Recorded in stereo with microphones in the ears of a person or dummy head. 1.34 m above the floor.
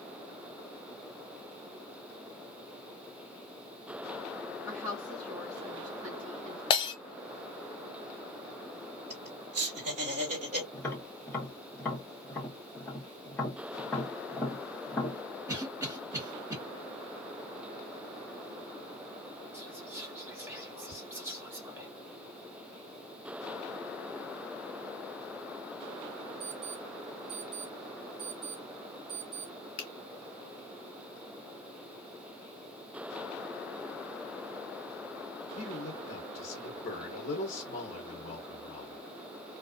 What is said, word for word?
Our house is yours and there's plenty in Peter looked up to see a bird a little smaller than Welcome Robin.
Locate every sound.
4.7 s a woman speaking: 15° right (ahead or behind), 1.0 m
6.7 s breaking glass: 30° left (ahead or behind), 0.7 m
9.1 s laughter: 40° right (ahead or behind), 1.5 m
10.7 s tapping: 15° left (ahead or behind), 0.9 m
15.5 s a cough: 15° right (ahead or behind), 1.4 m
19.5 s whispering: 10° right (ahead or behind), 1.1 m
20.9 s ticking: 20° right (ahead or behind), 1.9 m
26.4 s an alarm clock: centre (ahead or behind), 1.3 m
29.8 s a finger snap: 55° left (ahead or behind), 0.7 m
35.5 s a man speaking: 35° left (ahead or behind), 0.7 m